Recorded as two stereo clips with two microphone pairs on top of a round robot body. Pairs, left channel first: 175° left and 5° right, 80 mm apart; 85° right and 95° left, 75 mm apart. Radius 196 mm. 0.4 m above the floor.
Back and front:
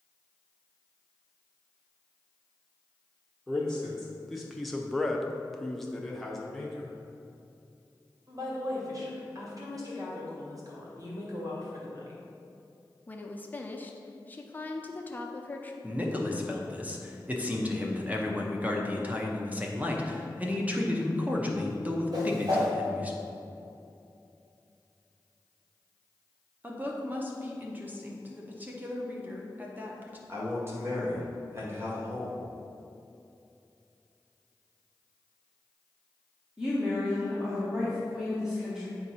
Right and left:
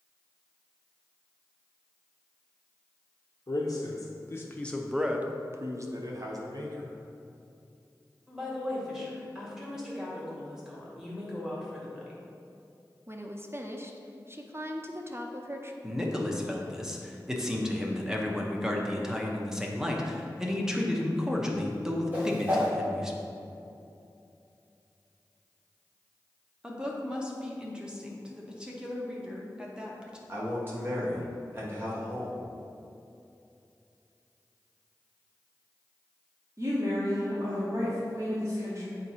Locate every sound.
3.5 s a man speaking: 95° right, 1.3 m; by 6.9 s 85° left, 1.7 m
8.3 s a woman speaking: 20° left, 2 m
13.1 s a woman speaking: 120° left, 0.9 m
15.8 s a man speaking: 30° left, 1.1 m
22.1 s a whoosh: 30° left, 1.5 m
26.6 s a woman speaking: 35° left, 1.2 m
30.3 s a man speaking: 45° left, 1.9 m
36.6 s a woman speaking: 70° left, 1.5 m